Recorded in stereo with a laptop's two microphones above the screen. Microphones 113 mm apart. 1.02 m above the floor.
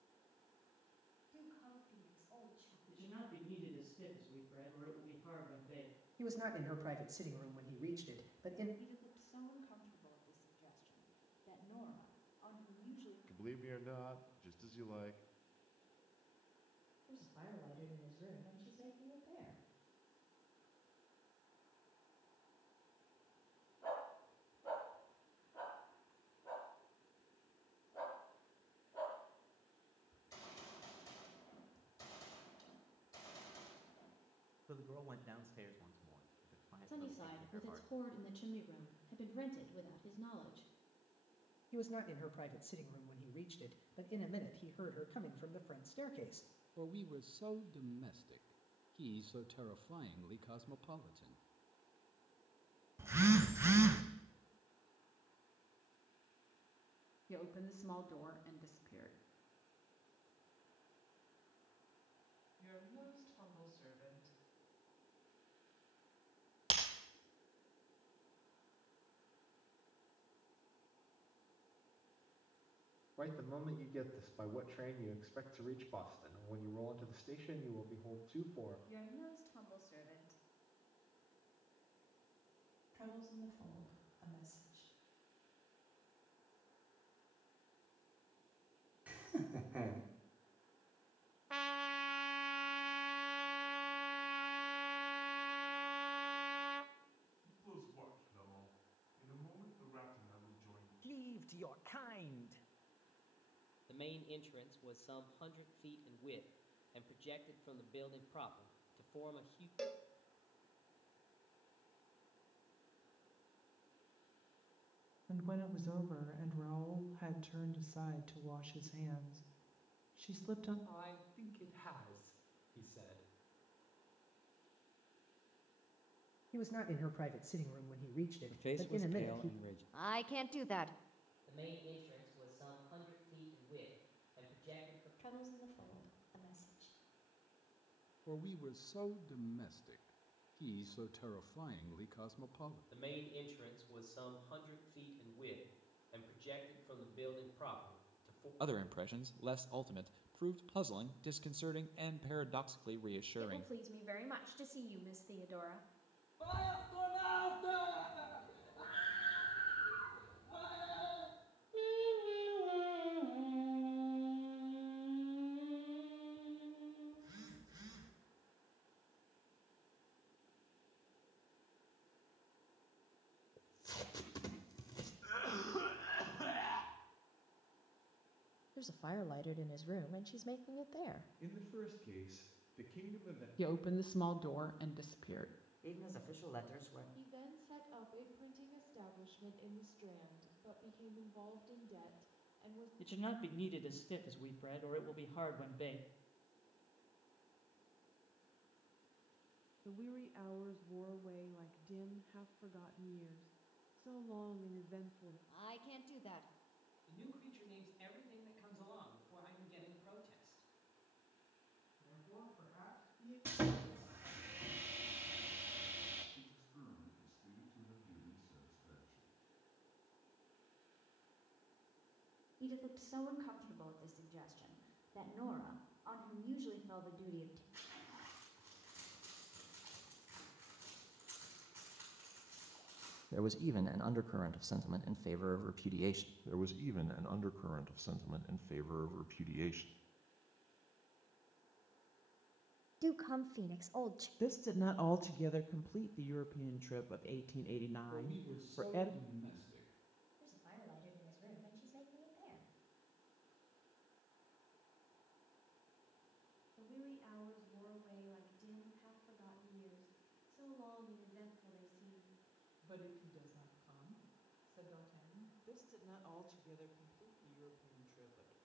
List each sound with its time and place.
1.3 s a woman speaking: 15° right (ahead or behind), 7.5 m
2.9 s a man speaking: 10° left (ahead or behind), 8.5 m
6.2 s a man speaking: 30° right (ahead or behind), 2.5 m
8.8 s a woman speaking: 80° left, 2.5 m
13.3 s a man speaking: 10° left (ahead or behind), 0.9 m
17.1 s a woman speaking: 10° right (ahead or behind), 4 m
23.8 s a dog barking: 20° left (ahead or behind), 8 m
30.1 s a gunshot: 30° left (ahead or behind), 5 m
34.7 s a man speaking: 20° right (ahead or behind), 1.2 m
36.9 s a woman speaking: 50° left (ahead or behind), 1.7 m
41.7 s a man speaking: 60° left (ahead or behind), 1.2 m
46.8 s a man speaking: 50° right (ahead or behind), 0.6 m
53.0 s a phone buzzing: 25° right (ahead or behind), 0.8 m
57.3 s a woman speaking: 25° left (ahead or behind), 2 m
62.6 s a woman speaking: 15° left (ahead or behind), 8.5 m
66.7 s breaking glass: 55° right (ahead or behind), 2.0 m
73.2 s a man speaking: centre (ahead or behind), 1.6 m
78.9 s a woman speaking: 25° left (ahead or behind), 2.0 m
82.9 s a woman speaking: 20° right (ahead or behind), 6.5 m
89.1 s laughter: 15° right (ahead or behind), 3 m
91.5 s a trumpet: 5° right (ahead or behind), 1.0 m
97.4 s a man speaking: 20° left (ahead or behind), 8.5 m
101.0 s a man speaking: 20° left (ahead or behind), 0.7 m
103.9 s a man speaking: 60° left (ahead or behind), 1.0 m
109.8 s a cowbell: 5° left (ahead or behind), 1.0 m
115.3 s a woman speaking: 10° right (ahead or behind), 0.9 m
120.8 s a man speaking: 15° left (ahead or behind), 2.0 m
126.5 s a man speaking: 25° left (ahead or behind), 0.8 m
128.5 s a man speaking: 75° left (ahead or behind), 0.7 m
129.9 s a woman speaking: 10° left (ahead or behind), 0.5 m
131.5 s a man speaking: 30° right (ahead or behind), 4.5 m
135.2 s a woman speaking: 85° left, 2.5 m
138.3 s a man speaking: 35° left (ahead or behind), 0.6 m
142.9 s a man speaking: 40° left (ahead or behind), 3.5 m
148.6 s a man speaking: 50° right (ahead or behind), 0.6 m
153.4 s a woman speaking: 25° right (ahead or behind), 2 m
156.4 s a scream: 50° left (ahead or behind), 3 m
161.7 s singing: 65° right (ahead or behind), 2.5 m
167.1 s a phone buzzing: 35° right (ahead or behind), 1.4 m
173.6 s tape being pulled: 35° left (ahead or behind), 1.1 m
175.2 s a cough: 30° left (ahead or behind), 1.6 m
178.8 s a woman speaking: 35° left (ahead or behind), 0.6 m
181.4 s a man speaking: centre (ahead or behind), 2 m
183.6 s a woman speaking: 45° left (ahead or behind), 0.9 m
185.8 s a man speaking: 20° left (ahead or behind), 2.5 m
187.2 s a woman speaking: 50° right (ahead or behind), 2.5 m
193.0 s a man speaking: 60° left (ahead or behind), 1.2 m
199.8 s a woman speaking: 15° right (ahead or behind), 1.0 m
205.5 s a woman speaking: 55° left (ahead or behind), 1.0 m
207.1 s a man speaking: 5° left (ahead or behind), 7 m
212.0 s a man speaking: 35° left (ahead or behind), 5.5 m
213.4 s sawing: 20° right (ahead or behind), 1.5 m
216.3 s a man speaking: 5° right (ahead or behind), 8.5 m
222.6 s a woman speaking: 35° right (ahead or behind), 2.5 m
227.7 s a zipper: 20° right (ahead or behind), 7 m
233.3 s a man speaking: 35° right (ahead or behind), 0.5 m
236.4 s a man speaking: 25° right (ahead or behind), 0.7 m
243.0 s a woman speaking: 30° right (ahead or behind), 0.6 m
244.4 s a woman speaking: 20° left (ahead or behind), 0.8 m
248.1 s a man speaking: 85° right, 3 m
250.4 s a woman speaking: 20° right (ahead or behind), 6 m
256.8 s a woman speaking: 10° right (ahead or behind), 7.5 m
262.8 s a woman speaking: 40° right (ahead or behind), 4 m
265.7 s a woman speaking: 10° right (ahead or behind), 3.5 m